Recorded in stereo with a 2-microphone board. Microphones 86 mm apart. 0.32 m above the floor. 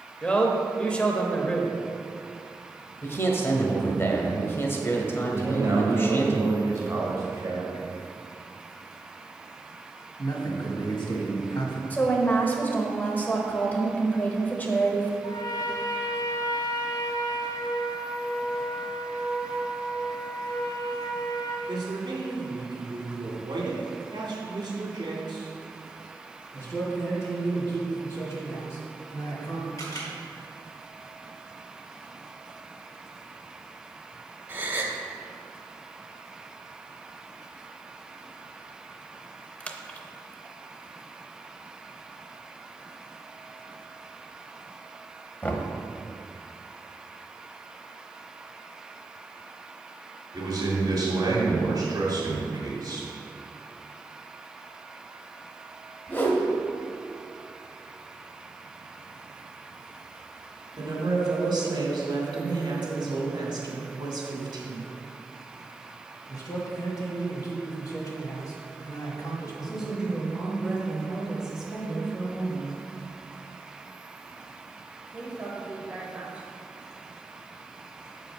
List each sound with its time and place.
0.2 s a man speaking: 15° left (ahead or behind), 0.8 m
3.0 s a man speaking: 30° left (ahead or behind), 1.2 m
5.3 s a man speaking: 40° right (ahead or behind), 1.4 m
10.2 s a man speaking: 60° left (ahead or behind), 1.7 m
11.9 s a woman speaking: 20° left (ahead or behind), 0.9 m
15.2 s a trumpet: 45° left (ahead or behind), 0.9 m
21.7 s a man speaking: 65° right (ahead or behind), 2 m
26.5 s a man speaking: 30° left (ahead or behind), 3 m
29.8 s a camera shutter: 40° left (ahead or behind), 2 m
34.5 s a gasp: 30° right (ahead or behind), 0.9 m
39.6 s a splash: 15° left (ahead or behind), 0.6 m
45.4 s knocking: 20° left (ahead or behind), 0.8 m
50.3 s a man speaking: 55° right (ahead or behind), 2.5 m
56.1 s a whoosh: 25° left (ahead or behind), 1.2 m
60.8 s a woman speaking: 65° right (ahead or behind), 2 m
66.3 s a man speaking: 45° left (ahead or behind), 1.6 m
69.6 s a woman speaking: 5° right (ahead or behind), 3 m
75.1 s a woman speaking: 20° right (ahead or behind), 1.5 m